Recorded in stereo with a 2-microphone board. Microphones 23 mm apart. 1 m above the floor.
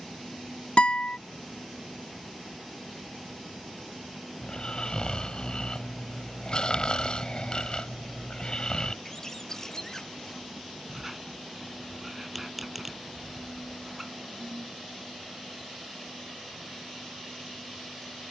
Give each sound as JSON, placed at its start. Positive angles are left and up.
{"t": 0.8, "sound": "a guitar", "side_deg": 65}
{"t": 4.4, "sound": "snoring", "side_deg": 40}
{"t": 9.1, "sound": "a bird", "side_deg": 20}
{"t": 10.9, "sound": "a squeak", "side_deg": -10}
{"t": 14.4, "sound": "a ringtone", "side_deg": -60}